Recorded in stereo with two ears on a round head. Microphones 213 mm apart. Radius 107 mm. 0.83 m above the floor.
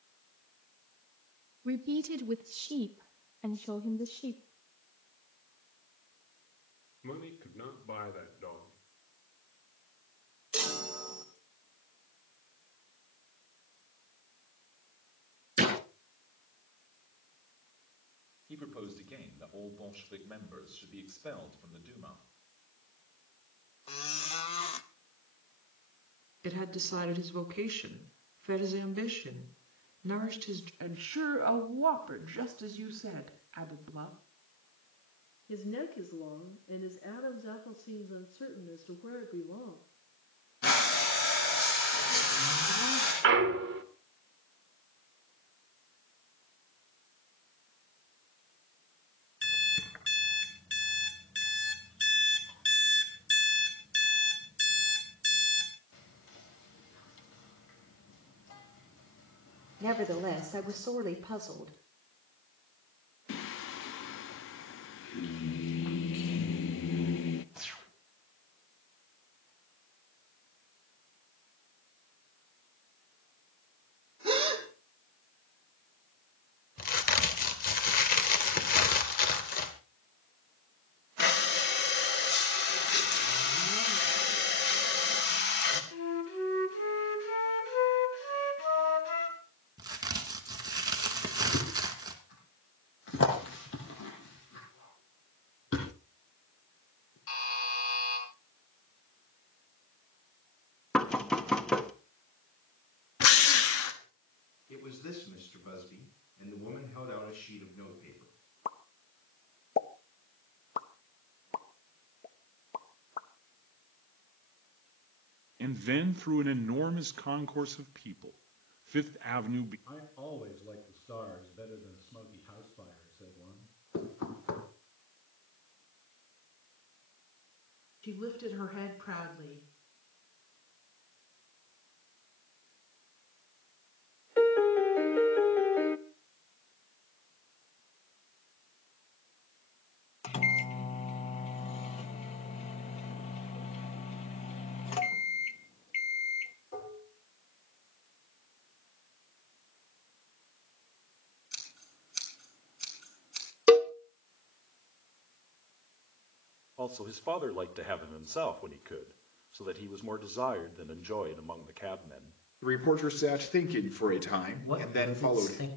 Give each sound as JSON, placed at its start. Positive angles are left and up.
{"t": 1.6, "sound": "a woman speaking", "side_deg": -50, "distance_m": 1.0}
{"t": 7.0, "sound": "a man speaking", "side_deg": 45, "distance_m": 3.5}
{"t": 10.5, "sound": "a chime", "side_deg": -5, "distance_m": 3.0}
{"t": 15.6, "sound": "a door slam", "side_deg": -30, "distance_m": 9.0}
{"t": 18.5, "sound": "a man speaking", "side_deg": -5, "distance_m": 4.5}
{"t": 23.9, "sound": "a squeak", "side_deg": 25, "distance_m": 0.7}
{"t": 26.4, "sound": "a woman speaking", "side_deg": -50, "distance_m": 2.5}
{"t": 30.8, "sound": "a woman speaking", "side_deg": -60, "distance_m": 1.6}
{"t": 35.5, "sound": "a woman speaking", "side_deg": 55, "distance_m": 2.0}
{"t": 40.6, "sound": "breathing", "side_deg": 45, "distance_m": 8.0}
{"t": 43.2, "sound": "a clunk", "side_deg": -50, "distance_m": 1.1}
{"t": 49.4, "sound": "an alarm clock", "side_deg": 5, "distance_m": 3.0}
{"t": 55.9, "sound": "whispering", "side_deg": 55, "distance_m": 4.0}
{"t": 59.8, "sound": "a woman speaking", "side_deg": -15, "distance_m": 3.0}
{"t": 63.3, "sound": "singing", "side_deg": 55, "distance_m": 0.5}
{"t": 67.5, "sound": "a gunshot", "side_deg": -5, "distance_m": 3.5}
{"t": 74.2, "sound": "a gasp", "side_deg": -25, "distance_m": 1.7}
{"t": 76.8, "sound": "a crack", "side_deg": 40, "distance_m": 1.9}
{"t": 81.2, "sound": "breathing", "side_deg": 45, "distance_m": 2.0}
{"t": 85.9, "sound": "a flute", "side_deg": 55, "distance_m": 2.5}
{"t": 89.8, "sound": "a crack", "side_deg": -15, "distance_m": 1.6}
{"t": 91.5, "sound": "a thud", "side_deg": 55, "distance_m": 6.5}
{"t": 97.3, "sound": "a buzzer", "side_deg": 60, "distance_m": 6.0}
{"t": 100.9, "sound": "knocking", "side_deg": 5, "distance_m": 1.0}
{"t": 103.2, "sound": "a drill", "side_deg": 60, "distance_m": 1.4}
{"t": 104.7, "sound": "a man speaking", "side_deg": 75, "distance_m": 9.5}
{"t": 108.7, "sound": "a pop", "side_deg": 35, "distance_m": 0.7}
{"t": 115.6, "sound": "a man speaking", "side_deg": -45, "distance_m": 0.8}
{"t": 119.9, "sound": "a man speaking", "side_deg": 15, "distance_m": 4.5}
{"t": 123.9, "sound": "knocking", "side_deg": 55, "distance_m": 2.5}
{"t": 128.0, "sound": "a woman speaking", "side_deg": 55, "distance_m": 7.0}
{"t": 134.4, "sound": "a piano", "side_deg": 10, "distance_m": 0.6}
{"t": 140.2, "sound": "a microwave", "side_deg": 30, "distance_m": 0.6}
{"t": 146.7, "sound": "dishes clattering", "side_deg": 35, "distance_m": 4.5}
{"t": 151.5, "sound": "scissors", "side_deg": 0, "distance_m": 6.5}
{"t": 153.7, "sound": "a cowbell", "side_deg": -5, "distance_m": 0.6}
{"t": 156.8, "sound": "a man speaking", "side_deg": -5, "distance_m": 1.5}
{"t": 162.6, "sound": "a man speaking", "side_deg": 45, "distance_m": 2.0}
{"t": 164.6, "sound": "a man speaking", "side_deg": 75, "distance_m": 5.0}